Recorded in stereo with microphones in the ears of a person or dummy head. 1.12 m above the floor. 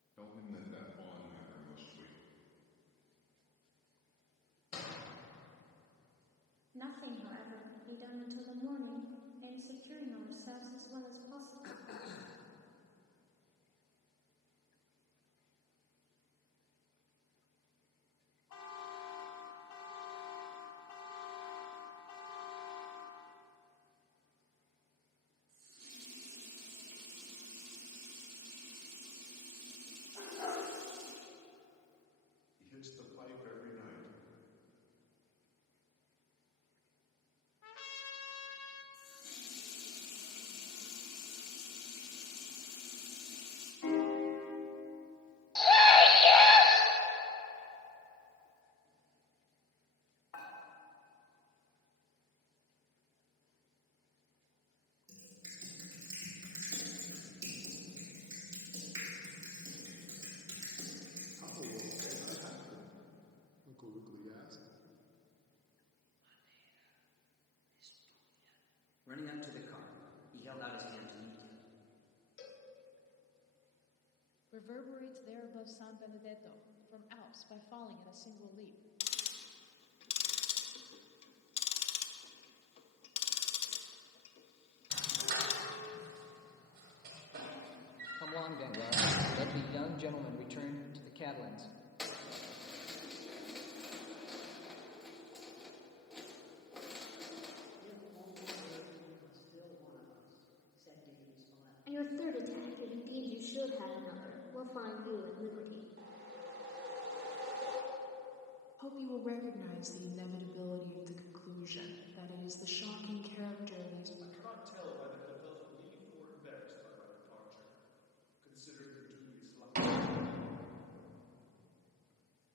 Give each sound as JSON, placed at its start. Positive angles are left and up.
{"t": 0.2, "sound": "a man speaking", "side_deg": 5, "distance_m": 0.8}
{"t": 4.7, "sound": "a gunshot", "side_deg": 35, "distance_m": 3.0}
{"t": 6.7, "sound": "a woman speaking", "side_deg": -20, "distance_m": 1.2}
{"t": 11.6, "sound": "throat clearing", "side_deg": 50, "distance_m": 0.7}
{"t": 18.5, "sound": "a buzzer", "side_deg": 80, "distance_m": 1.4}
{"t": 25.5, "sound": "a running tap", "side_deg": -55, "distance_m": 2.5}
{"t": 30.1, "sound": "a dog barking", "side_deg": 20, "distance_m": 2.5}
{"t": 32.6, "sound": "a man speaking", "side_deg": 50, "distance_m": 2.0}
{"t": 37.6, "sound": "a trumpet", "side_deg": 85, "distance_m": 0.7}
{"t": 38.9, "sound": "a running tap", "side_deg": 50, "distance_m": 1.0}
{"t": 43.8, "sound": "a piano", "side_deg": 65, "distance_m": 2.0}
{"t": 45.5, "sound": "a scream", "side_deg": 15, "distance_m": 0.7}
{"t": 50.3, "sound": "dishes clattering", "side_deg": 75, "distance_m": 1.5}
{"t": 55.1, "sound": "typing on a keyboard", "side_deg": -20, "distance_m": 2.5}
{"t": 61.4, "sound": "a man speaking", "side_deg": -30, "distance_m": 0.7}
{"t": 66.2, "sound": "whispering", "side_deg": -50, "distance_m": 0.9}
{"t": 69.1, "sound": "a man speaking", "side_deg": 15, "distance_m": 1.4}
{"t": 72.4, "sound": "a cowbell", "side_deg": 55, "distance_m": 1.3}
{"t": 74.5, "sound": "a woman speaking", "side_deg": 40, "distance_m": 0.6}
{"t": 79.0, "sound": "ticking", "side_deg": 25, "distance_m": 0.5}
{"t": 84.9, "sound": "a dog barking", "side_deg": -55, "distance_m": 1.7}
{"t": 88.2, "sound": "a man speaking", "side_deg": 25, "distance_m": 0.5}
{"t": 92.0, "sound": "keys jangling", "side_deg": 0, "distance_m": 1.1}
{"t": 97.8, "sound": "a man speaking", "side_deg": 20, "distance_m": 2.0}
{"t": 101.9, "sound": "a woman speaking", "side_deg": 15, "distance_m": 0.6}
{"t": 106.0, "sound": "a whoosh", "side_deg": -50, "distance_m": 1.0}
{"t": 108.8, "sound": "a woman speaking", "side_deg": 15, "distance_m": 1.1}
{"t": 114.2, "sound": "a man speaking", "side_deg": 35, "distance_m": 2.5}
{"t": 119.8, "sound": "a door slam", "side_deg": -45, "distance_m": 1.2}